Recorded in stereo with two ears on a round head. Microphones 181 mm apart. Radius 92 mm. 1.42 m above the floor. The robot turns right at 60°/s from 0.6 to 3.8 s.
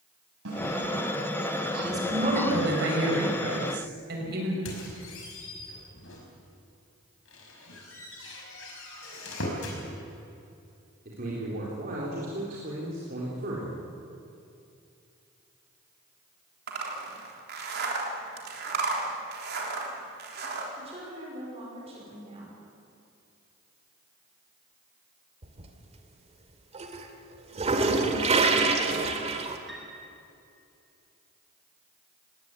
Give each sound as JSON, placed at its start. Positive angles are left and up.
{"t": 0.5, "sound": "a snare drum", "side_deg": -70, "distance_m": 10.0}
{"t": 1.8, "sound": "a woman speaking", "azimuth_deg": -170, "distance_m": 6.0}
{"t": 4.7, "sound": "a squeak", "side_deg": 75, "distance_m": 5.0}
{"t": 11.1, "sound": "a man speaking", "side_deg": -40, "distance_m": 3.5}
{"t": 16.7, "sound": "a zipper", "side_deg": -50, "distance_m": 3.5}
{"t": 20.8, "sound": "a woman speaking", "side_deg": -30, "distance_m": 5.5}
{"t": 25.4, "sound": "a toilet flushing", "side_deg": -35, "distance_m": 2.0}
{"t": 29.7, "sound": "a piano", "side_deg": 0, "distance_m": 4.0}